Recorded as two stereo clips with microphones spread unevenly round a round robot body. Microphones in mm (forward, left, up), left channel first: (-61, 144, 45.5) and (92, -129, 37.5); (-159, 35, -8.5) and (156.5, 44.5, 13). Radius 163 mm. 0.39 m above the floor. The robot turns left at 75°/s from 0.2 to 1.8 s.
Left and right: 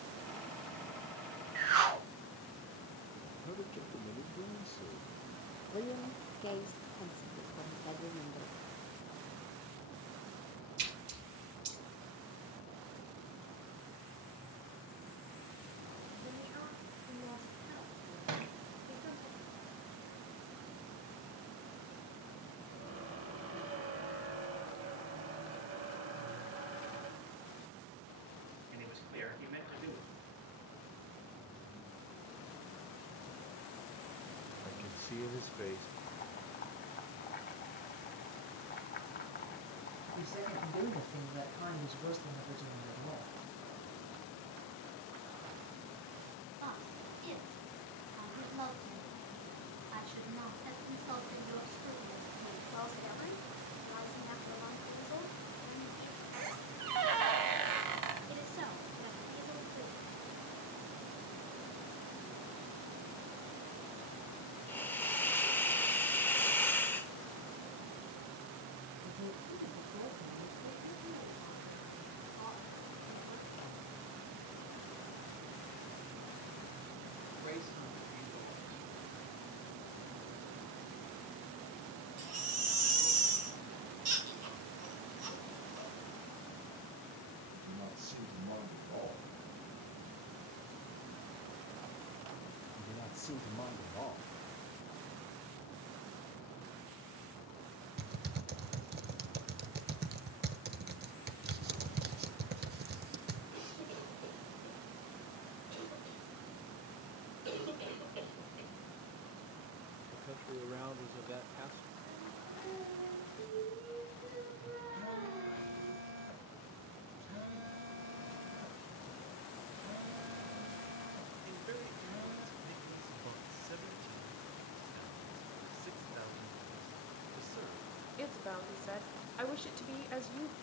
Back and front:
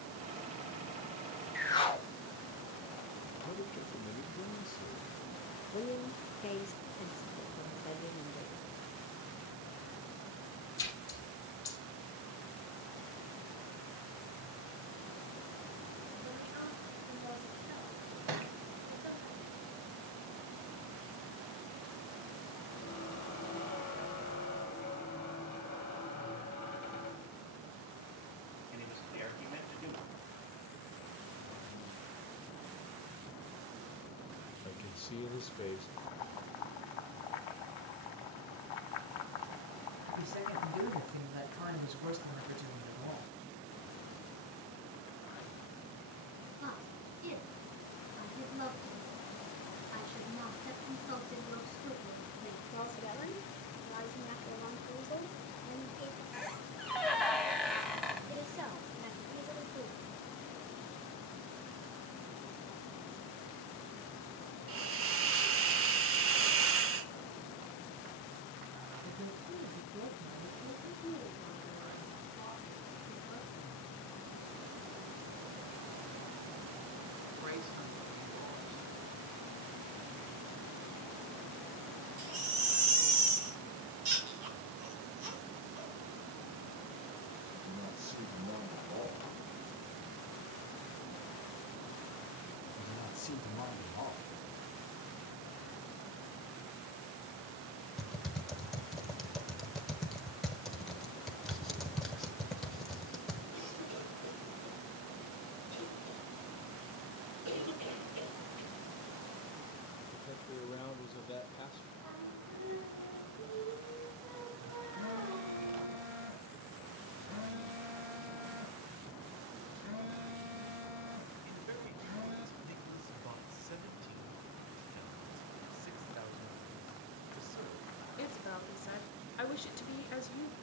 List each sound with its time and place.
1.6 s a whoosh: 85° right, 1.1 m; by 2.0 s 105° right, 1.1 m
3.4 s a man speaking: 175° left, 0.9 m
5.7 s a woman speaking: 175° left, 0.9 m
10.8 s a splash: 100° right, 3 m
16.2 s a woman speaking: straight ahead, 4.5 m
18.3 s a thud: 30° right, 1.5 m
22.7 s a squeak: 115° right, 2 m
28.7 s a man speaking: 70° right, 8 m
34.6 s a man speaking: 165° right, 0.9 m
36.0 s boiling: 175° right, 0.9 m
40.1 s a woman speaking: 5° right, 4 m
46.6 s a woman speaking: 65° right, 4 m
52.7 s a woman speaking: 125° left, 1.8 m
56.3 s a squeak: 90° right, 1.3 m
58.3 s a woman speaking: 80° right, 1.5 m
64.7 s a hiss: 35° left, 0.9 m
69.0 s a woman speaking: 60° right, 7 m
71.0 s a woman speaking: 100° right, 3.5 m
77.4 s a woman speaking: 5° left, 4.5 m
82.2 s a baby crying: 20° right, 3 m
87.5 s a man speaking: 50° right, 8 m
92.8 s a man speaking: 160° right, 1.1 m
98.0 s typing on a keyboard: 95° right, 0.9 m
103.5 s a cough: 50° right, 7 m
110.1 s a man speaking: 135° right, 0.8 m
112.0 s singing: 40° right, 8 m
114.9 s a phone buzzing: 40° right, 8.5 m
121.5 s a man speaking: 25° right, 1.2 m
128.2 s a woman speaking: 155° right, 1.2 m